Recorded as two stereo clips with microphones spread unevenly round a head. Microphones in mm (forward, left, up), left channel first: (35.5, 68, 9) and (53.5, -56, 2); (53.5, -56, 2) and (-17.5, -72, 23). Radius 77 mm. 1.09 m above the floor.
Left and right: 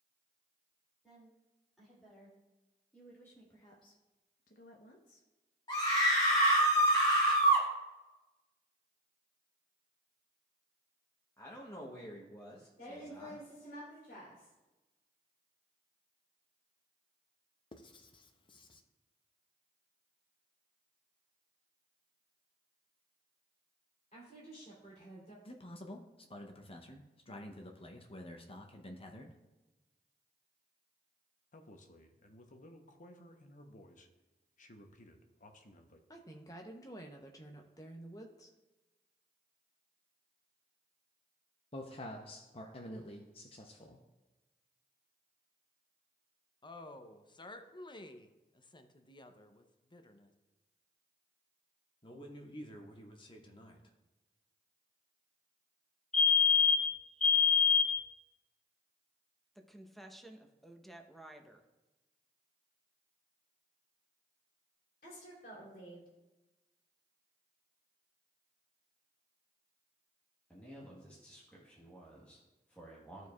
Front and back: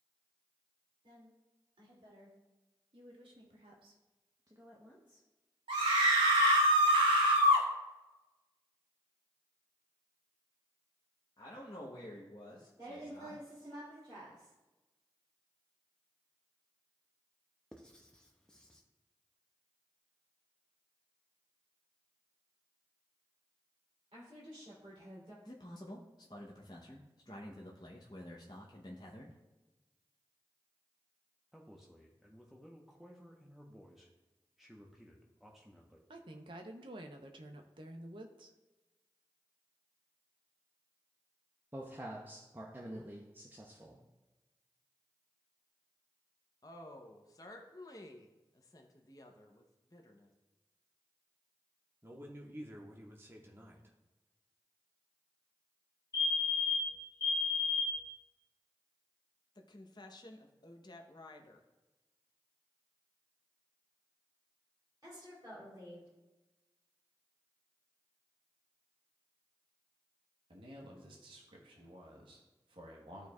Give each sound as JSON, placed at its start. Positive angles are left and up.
{"t": 1.0, "sound": "a woman speaking", "azimuth_deg": -170, "distance_m": 3.5}
{"t": 5.7, "sound": "a scream", "azimuth_deg": 165, "distance_m": 1.3}
{"t": 11.4, "sound": "a man speaking", "azimuth_deg": 30, "distance_m": 1.0}
{"t": 12.8, "sound": "a woman speaking", "azimuth_deg": 135, "distance_m": 3.0}
{"t": 17.7, "sound": "writing", "azimuth_deg": 70, "distance_m": 0.6}
{"t": 24.1, "sound": "a woman speaking", "azimuth_deg": 155, "distance_m": 3.0}
{"t": 25.4, "sound": "a man speaking", "azimuth_deg": 50, "distance_m": 0.7}
{"t": 31.5, "sound": "a man speaking", "azimuth_deg": 95, "distance_m": 0.8}
{"t": 36.1, "sound": "a woman speaking", "azimuth_deg": 165, "distance_m": 0.6}
{"t": 41.7, "sound": "a man speaking", "azimuth_deg": 115, "distance_m": 0.6}
{"t": 46.6, "sound": "a woman speaking", "azimuth_deg": 45, "distance_m": 0.7}
{"t": 52.0, "sound": "a man speaking", "azimuth_deg": 125, "distance_m": 0.8}
{"t": 56.1, "sound": "a fire alarm", "azimuth_deg": 10, "distance_m": 3.0}
{"t": 59.5, "sound": "a woman speaking", "azimuth_deg": 10, "distance_m": 0.9}
{"t": 65.0, "sound": "a woman speaking", "azimuth_deg": 125, "distance_m": 3.0}
{"t": 70.5, "sound": "a man speaking", "azimuth_deg": 180, "distance_m": 1.2}